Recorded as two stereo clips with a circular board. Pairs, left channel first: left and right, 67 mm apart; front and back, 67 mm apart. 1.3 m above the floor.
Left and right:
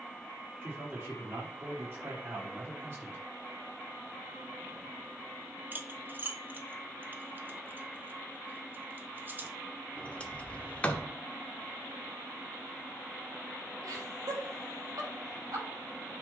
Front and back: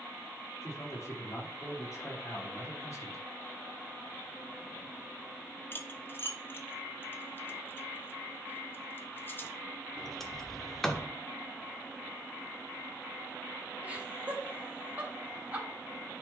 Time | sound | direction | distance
0.6 | a man speaking | 35° right | 4 m
5.7 | cutlery clinking | 40° right | 0.8 m
10.0 | a sliding door | 70° left | 0.9 m
13.8 | laughter | 115° right | 2.5 m